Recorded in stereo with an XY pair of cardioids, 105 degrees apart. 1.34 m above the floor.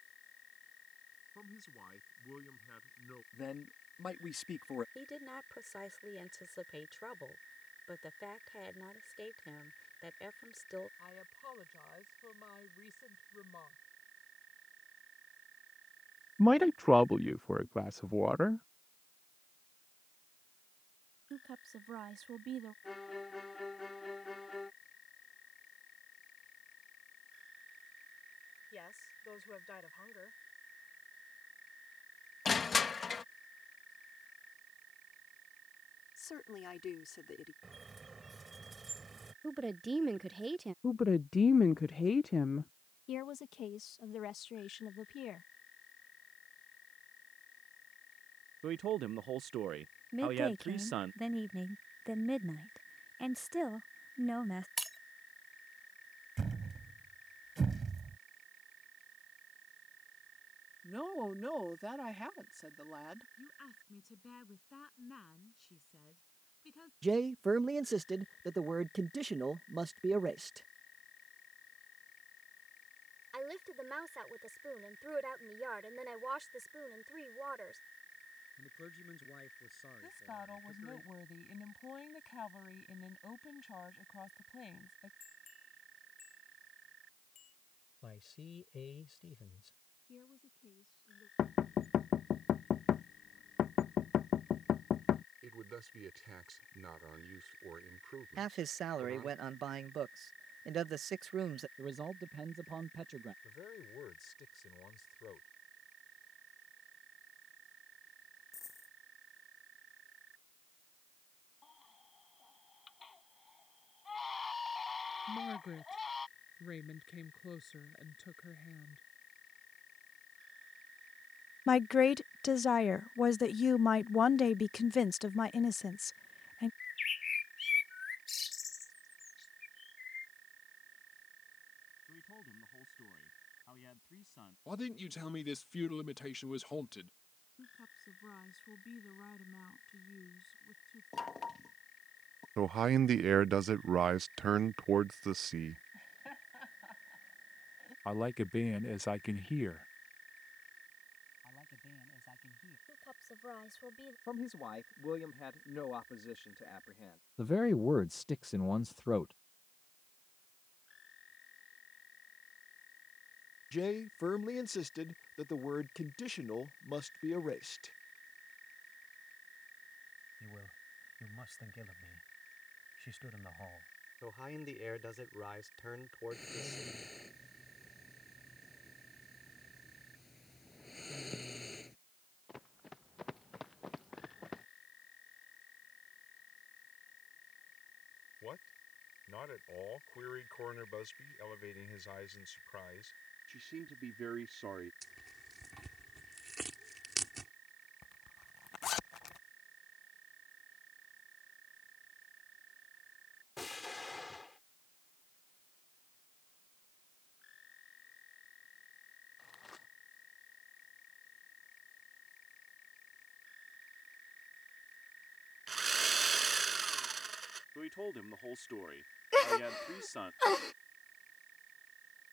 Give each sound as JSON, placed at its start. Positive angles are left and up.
{"t": 1.4, "sound": "a man speaking", "azimuth_deg": 25}
{"t": 3.3, "sound": "a man speaking", "azimuth_deg": 45}
{"t": 5.0, "sound": "a woman speaking", "azimuth_deg": 15}
{"t": 11.0, "sound": "a woman speaking", "azimuth_deg": 60}
{"t": 16.4, "sound": "a man speaking", "azimuth_deg": 5}
{"t": 21.3, "sound": "a woman speaking", "azimuth_deg": -65}
{"t": 22.8, "sound": "a violin", "azimuth_deg": 20}
{"t": 28.7, "sound": "a woman speaking", "azimuth_deg": 50}
{"t": 32.5, "sound": "crushing", "azimuth_deg": 40}
{"t": 36.2, "sound": "a woman speaking", "azimuth_deg": 60}
{"t": 37.6, "sound": "a squeak", "azimuth_deg": -25}
{"t": 39.4, "sound": "a woman speaking", "azimuth_deg": -15}
{"t": 40.8, "sound": "a woman speaking", "azimuth_deg": 35}
{"t": 43.1, "sound": "a woman speaking", "azimuth_deg": 70}
{"t": 48.6, "sound": "a man speaking", "azimuth_deg": -70}
{"t": 50.1, "sound": "a woman speaking", "azimuth_deg": 0}
{"t": 54.8, "sound": "breaking glass", "azimuth_deg": 0}
{"t": 56.4, "sound": "a thud", "azimuth_deg": -30}
{"t": 60.8, "sound": "a woman speaking", "azimuth_deg": 0}
{"t": 63.4, "sound": "a woman speaking", "azimuth_deg": 30}
{"t": 67.0, "sound": "a man speaking", "azimuth_deg": -20}
{"t": 73.3, "sound": "a woman speaking", "azimuth_deg": -15}
{"t": 78.6, "sound": "a man speaking", "azimuth_deg": 35}
{"t": 80.0, "sound": "a woman speaking", "azimuth_deg": 45}
{"t": 85.2, "sound": "a bell", "azimuth_deg": 60}
{"t": 88.0, "sound": "a man speaking", "azimuth_deg": 45}
{"t": 90.1, "sound": "a woman speaking", "azimuth_deg": 50}
{"t": 91.4, "sound": "knocking", "azimuth_deg": 60}
{"t": 95.4, "sound": "a man speaking", "azimuth_deg": -50}
{"t": 98.4, "sound": "a man speaking", "azimuth_deg": -60}
{"t": 101.8, "sound": "a man speaking", "azimuth_deg": -40}
{"t": 103.4, "sound": "a man speaking", "azimuth_deg": 65}
{"t": 108.5, "sound": "a dropped coin", "azimuth_deg": 35}
{"t": 111.6, "sound": "a baby crying", "azimuth_deg": 30}
{"t": 115.3, "sound": "a woman speaking", "azimuth_deg": 45}
{"t": 121.7, "sound": "a woman speaking", "azimuth_deg": 45}
{"t": 126.8, "sound": "a bird", "azimuth_deg": 40}
{"t": 132.1, "sound": "a man speaking", "azimuth_deg": 50}
{"t": 134.7, "sound": "a man speaking", "azimuth_deg": 25}
{"t": 137.6, "sound": "a woman speaking", "azimuth_deg": 35}
{"t": 141.1, "sound": "knocking", "azimuth_deg": 35}
{"t": 142.6, "sound": "a man speaking", "azimuth_deg": -55}
{"t": 145.9, "sound": "laughter", "azimuth_deg": 15}
{"t": 148.1, "sound": "a man speaking", "azimuth_deg": 15}
{"t": 151.4, "sound": "a man speaking", "azimuth_deg": 45}
{"t": 152.9, "sound": "a woman speaking", "azimuth_deg": 35}
{"t": 154.3, "sound": "a man speaking", "azimuth_deg": 50}
{"t": 157.4, "sound": "a man speaking", "azimuth_deg": 20}
{"t": 163.7, "sound": "a man speaking", "azimuth_deg": 35}
{"t": 170.4, "sound": "a man speaking", "azimuth_deg": 10}
{"t": 174.2, "sound": "a man speaking", "azimuth_deg": 20}
{"t": 176.3, "sound": "snoring", "azimuth_deg": 15}
{"t": 182.5, "sound": "running footsteps", "azimuth_deg": 20}
{"t": 188.4, "sound": "a man speaking", "azimuth_deg": 65}
{"t": 193.5, "sound": "a man speaking", "azimuth_deg": -50}
{"t": 195.0, "sound": "tearing paper", "azimuth_deg": -20}
{"t": 198.0, "sound": "a zipper", "azimuth_deg": 65}
{"t": 203.6, "sound": "an explosion", "azimuth_deg": 20}
{"t": 209.4, "sound": "footsteps", "azimuth_deg": 25}
{"t": 215.7, "sound": "sawing", "azimuth_deg": -30}
{"t": 217.8, "sound": "a man speaking", "azimuth_deg": 10}
{"t": 219.3, "sound": "a gasp", "azimuth_deg": 15}